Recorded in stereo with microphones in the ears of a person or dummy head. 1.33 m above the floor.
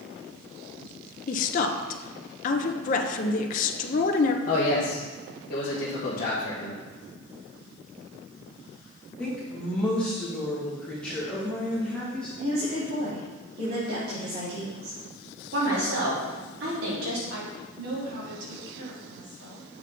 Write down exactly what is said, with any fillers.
He stopped, out of breath from the extraordinary... Oh yes, it was a difficult job for him. I think most adorable creature of my unhappy... He was a good boy. He lived up to his ideals. For myself, I think just I know how to take care of myself.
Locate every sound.
1.3 s a woman speaking: 45° left (ahead or behind), 0.8 m
4.5 s a man speaking: 50° left (ahead or behind), 1.2 m
9.2 s a woman speaking: 15° left (ahead or behind), 1.8 m
12.4 s a woman speaking: 55° right (ahead or behind), 3 m
15.5 s a woman speaking: 70° right (ahead or behind), 3 m
17.3 s a woman speaking: 80° right, 3.5 m